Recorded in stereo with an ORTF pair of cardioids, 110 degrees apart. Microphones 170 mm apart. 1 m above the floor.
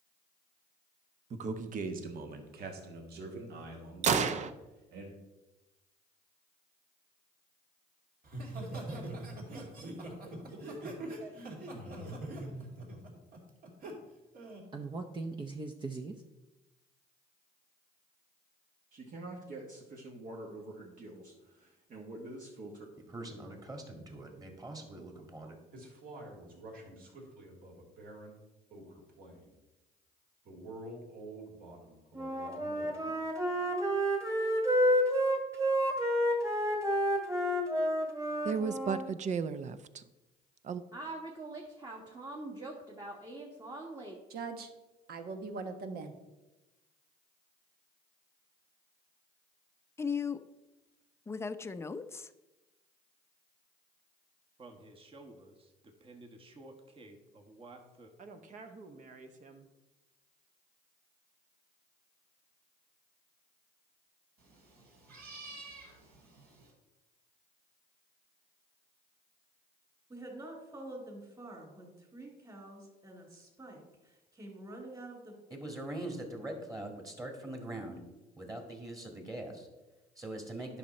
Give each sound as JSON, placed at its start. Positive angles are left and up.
{"t": 1.3, "sound": "a man speaking", "azimuth_deg": -40, "distance_m": 1.0}
{"t": 4.0, "sound": "a gunshot", "azimuth_deg": -45, "distance_m": 0.6}
{"t": 8.2, "sound": "laughter", "azimuth_deg": -60, "distance_m": 2.5}
{"t": 14.7, "sound": "a man speaking", "azimuth_deg": -30, "distance_m": 0.7}
{"t": 18.9, "sound": "a man speaking", "azimuth_deg": -55, "distance_m": 1.5}
{"t": 23.0, "sound": "a man speaking", "azimuth_deg": -20, "distance_m": 2.0}
{"t": 25.7, "sound": "a man speaking", "azimuth_deg": -60, "distance_m": 3.0}
{"t": 32.1, "sound": "a flute", "azimuth_deg": -20, "distance_m": 1.8}
{"t": 38.5, "sound": "a woman speaking", "azimuth_deg": -45, "distance_m": 0.6}
{"t": 40.9, "sound": "a woman speaking", "azimuth_deg": -25, "distance_m": 1.4}
{"t": 44.3, "sound": "a woman speaking", "azimuth_deg": -65, "distance_m": 1.2}
{"t": 50.0, "sound": "a woman speaking", "azimuth_deg": 15, "distance_m": 0.5}
{"t": 54.6, "sound": "a man speaking", "azimuth_deg": -30, "distance_m": 1.3}
{"t": 58.2, "sound": "a woman speaking", "azimuth_deg": -50, "distance_m": 1.2}
{"t": 64.4, "sound": "a cat meowing", "azimuth_deg": -70, "distance_m": 3.5}
{"t": 70.1, "sound": "a woman speaking", "azimuth_deg": -25, "distance_m": 3.0}
{"t": 75.5, "sound": "a man speaking", "azimuth_deg": -20, "distance_m": 1.9}